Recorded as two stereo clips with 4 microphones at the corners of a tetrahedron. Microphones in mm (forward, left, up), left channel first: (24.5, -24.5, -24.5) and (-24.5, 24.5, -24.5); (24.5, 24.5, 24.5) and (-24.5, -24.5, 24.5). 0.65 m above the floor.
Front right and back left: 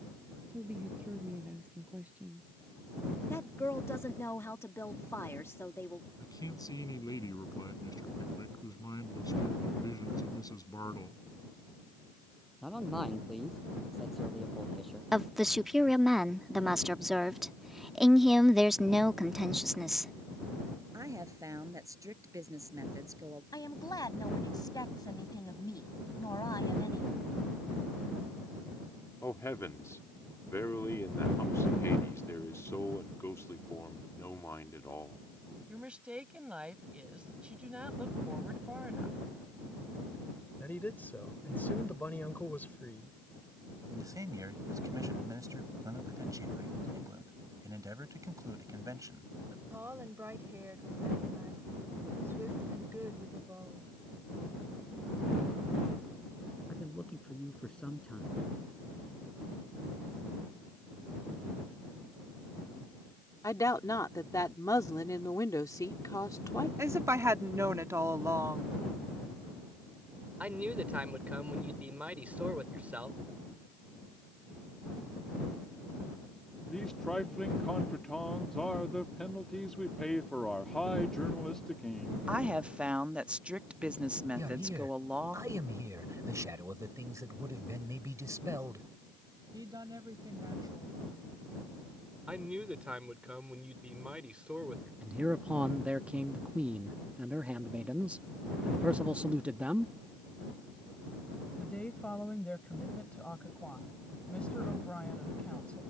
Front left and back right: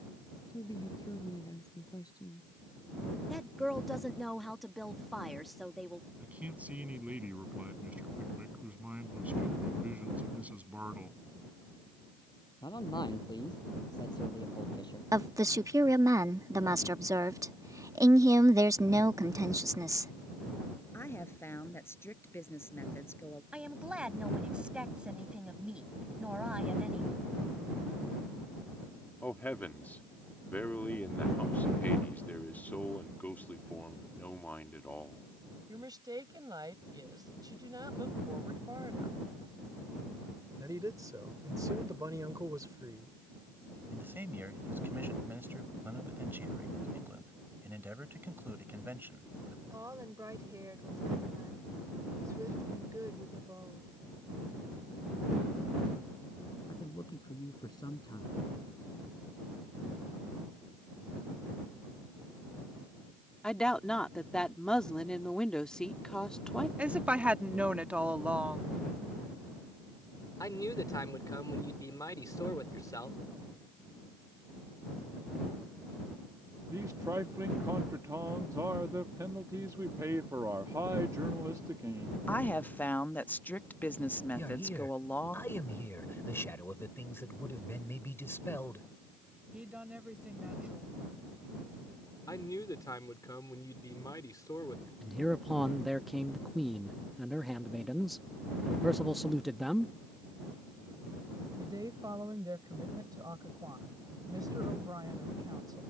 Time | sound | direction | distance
0.5 | a woman speaking | 70° left | ?
3.3 | a woman speaking | 45° right | ?
6.2 | a man speaking | 65° right | ?
12.6 | a man speaking | 45° left | ?
15.1 | a woman speaking | 140° right | ?
20.9 | a woman speaking | 100° left | ?
23.5 | a woman speaking | 60° right | ?
29.2 | a man speaking | 15° right | ?
35.7 | a woman speaking | 150° right | ?
40.6 | a man speaking | 105° right | ?
43.9 | a man speaking | 165° left | ?
49.7 | a woman speaking | 175° right | ?
56.7 | a man speaking | 35° left | ?
63.4 | a woman speaking | 35° right | ?
66.8 | a woman speaking | 160° left | ?
70.4 | a man speaking | 70° left | ?
76.7 | a man speaking | 125° right | ?
82.3 | a woman speaking | 80° left | ?
84.4 | a man speaking | 100° left | ?
89.5 | a woman speaking | 150° left | ?
92.3 | a man speaking | 65° left | ?
95.0 | a man speaking | 135° left | ?
101.6 | a woman speaking | 115° right | ?